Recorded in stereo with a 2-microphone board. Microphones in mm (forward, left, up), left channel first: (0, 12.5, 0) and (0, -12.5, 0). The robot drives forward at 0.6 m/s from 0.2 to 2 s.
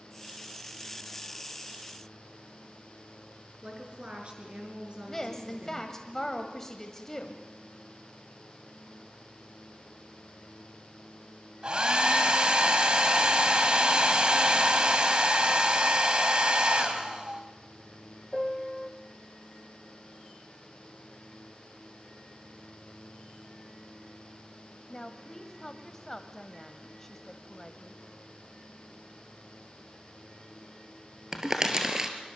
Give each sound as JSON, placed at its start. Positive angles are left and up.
{"t": 3.6, "sound": "a woman speaking", "side_deg": -45, "distance_m": 5.0}
{"t": 5.1, "sound": "a woman speaking", "side_deg": 15, "distance_m": 1.5}
{"t": 11.6, "sound": "a hair dryer", "side_deg": -40, "distance_m": 2.0}
{"t": 18.3, "sound": "a piano", "side_deg": 5, "distance_m": 0.5}
{"t": 24.9, "sound": "a woman speaking", "side_deg": 15, "distance_m": 1.3}
{"t": 31.3, "sound": "crumpling", "side_deg": -25, "distance_m": 2.0}